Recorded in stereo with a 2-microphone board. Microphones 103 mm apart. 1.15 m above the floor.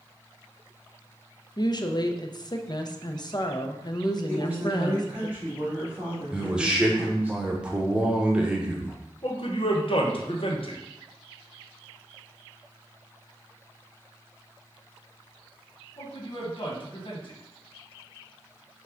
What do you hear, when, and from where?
1.6 s a woman speaking: 40° left (ahead or behind), 0.5 m
4.3 s a woman speaking: 15° right (ahead or behind), 1.7 m
6.3 s a man speaking: 10° right (ahead or behind), 0.9 m
9.2 s a man speaking: 60° left (ahead or behind), 0.9 m
16.0 s a man speaking: 55° left (ahead or behind), 1.0 m